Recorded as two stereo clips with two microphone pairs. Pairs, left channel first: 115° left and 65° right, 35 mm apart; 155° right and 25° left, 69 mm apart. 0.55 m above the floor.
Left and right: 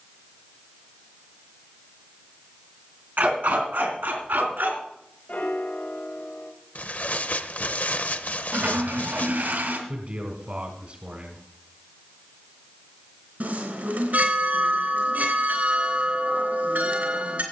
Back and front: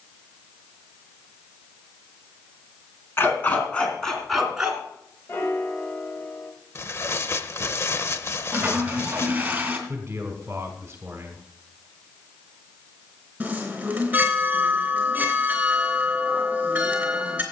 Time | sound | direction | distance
3.2 | a dog barking | 100° right | 2.5 m
5.3 | a piano | 150° left | 1.7 m
6.8 | tearing paper | 155° left | 0.8 m
8.5 | a toilet flushing | 40° right | 2.5 m
9.9 | a man speaking | 25° right | 1.8 m
13.4 | a chime | 40° right | 3 m